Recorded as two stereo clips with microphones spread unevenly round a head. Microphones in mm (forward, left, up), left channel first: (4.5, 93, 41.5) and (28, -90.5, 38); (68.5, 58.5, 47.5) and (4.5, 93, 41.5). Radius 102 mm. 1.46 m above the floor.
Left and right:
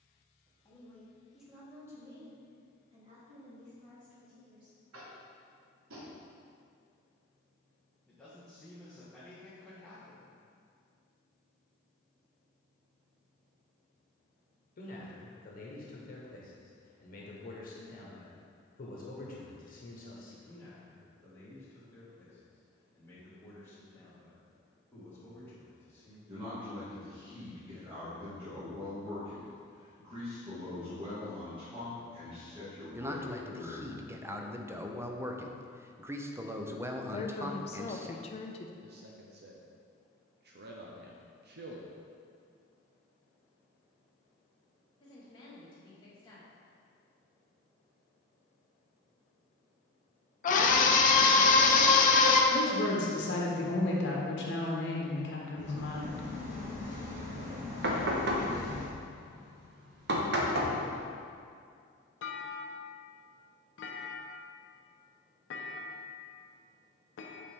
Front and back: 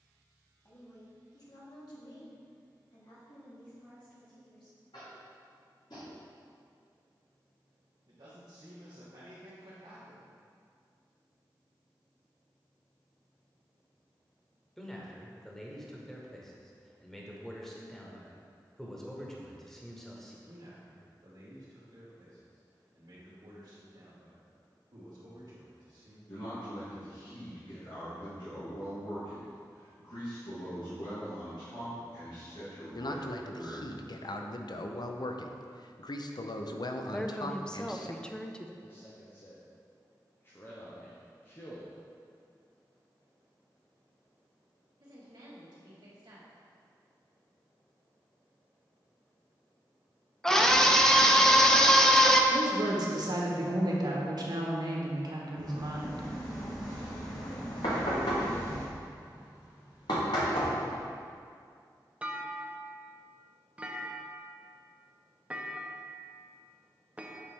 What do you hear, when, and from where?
0.7 s a woman speaking: 25° left, 1.9 m; by 4.8 s 40° right, 4 m
4.9 s tapping: 85° right, 1.3 m
8.1 s a man speaking: 175° right, 1.3 m
14.8 s a man speaking: 55° left, 1.1 m
20.5 s a man speaking: 175° left, 2 m
26.3 s a man speaking: 20° right, 2 m
33.0 s a man speaking: 5° right, 0.6 m
37.1 s a woman speaking: 45° left, 0.6 m
38.8 s a man speaking: 95° right, 0.6 m
45.0 s a woman speaking: 165° left, 2 m
50.4 s a scream: 50° left, 0.9 m
52.5 s a woman speaking: 130° left, 1.3 m
55.6 s footsteps: 95° right, 1.5 m; by 58.8 s 30° right, 4.5 m
57.8 s knocking: 60° right, 0.8 m
62.2 s a clunk: 75° left, 0.6 m